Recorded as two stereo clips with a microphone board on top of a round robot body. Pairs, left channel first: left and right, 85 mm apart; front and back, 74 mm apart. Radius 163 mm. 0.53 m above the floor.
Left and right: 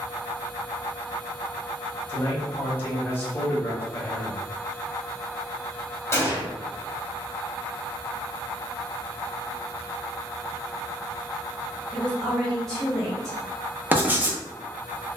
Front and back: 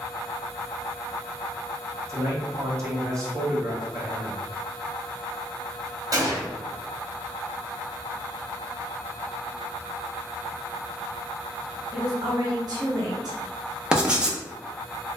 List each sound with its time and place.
2.1 s a man speaking: 150° left, 1.3 m
6.1 s a gunshot: 150° left, 1.0 m
11.9 s a woman speaking: straight behind, 1.1 m
13.9 s writing: 120° right, 1.0 m